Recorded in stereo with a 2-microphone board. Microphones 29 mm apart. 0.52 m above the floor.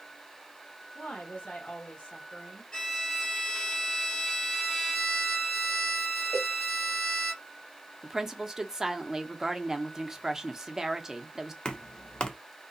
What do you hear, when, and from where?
0.9 s a woman speaking: 50° left (ahead or behind), 1.4 m
2.7 s a violin: 25° left (ahead or behind), 1.8 m
6.3 s a cowbell: 70° left (ahead or behind), 1.8 m
8.0 s a woman speaking: 20° right (ahead or behind), 0.7 m
11.7 s knocking: 30° left (ahead or behind), 0.6 m